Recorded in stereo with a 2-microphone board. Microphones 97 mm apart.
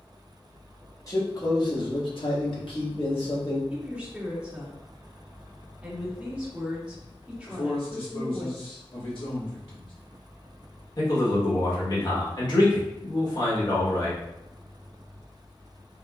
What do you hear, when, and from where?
1.1 s a man speaking: 35° left (ahead or behind), 1.4 m; by 3.6 s 65° left (ahead or behind), 1.4 m
3.7 s a woman speaking: 10° right (ahead or behind), 1.2 m
7.5 s a man speaking: 65° left (ahead or behind), 1.6 m
11.0 s a man speaking: 45° left (ahead or behind), 1.2 m